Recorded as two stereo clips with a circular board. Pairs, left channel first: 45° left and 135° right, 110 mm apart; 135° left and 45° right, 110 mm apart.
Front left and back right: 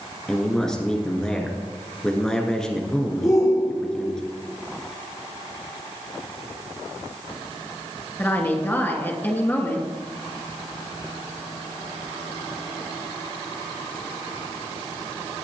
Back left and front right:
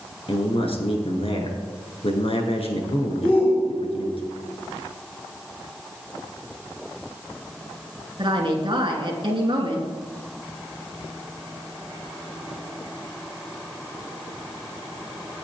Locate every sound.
0.3 s a man speaking: 130° left, 2 m
3.2 s a shout: 100° left, 5 m
8.2 s a woman speaking: 25° right, 2.5 m